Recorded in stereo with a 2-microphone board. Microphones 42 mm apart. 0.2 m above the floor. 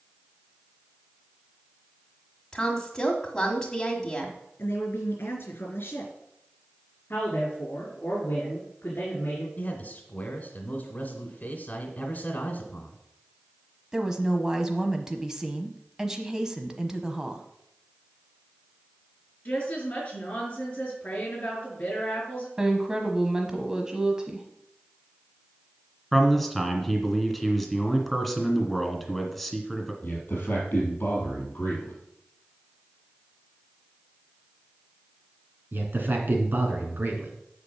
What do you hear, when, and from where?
2.5 s a woman speaking: 10° left (ahead or behind), 1.4 m
4.6 s a woman speaking: 55° left (ahead or behind), 3 m
7.1 s a man speaking: 40° left (ahead or behind), 3 m
9.6 s a man speaking: 35° left (ahead or behind), 1.4 m
13.9 s a woman speaking: 15° right (ahead or behind), 1.0 m
19.4 s a woman speaking: 30° left (ahead or behind), 4 m
22.6 s a woman speaking: 15° right (ahead or behind), 1.0 m
26.1 s a man speaking: centre (ahead or behind), 1.9 m
30.0 s a man speaking: 45° left (ahead or behind), 5 m
35.7 s a man speaking: 50° right (ahead or behind), 2.5 m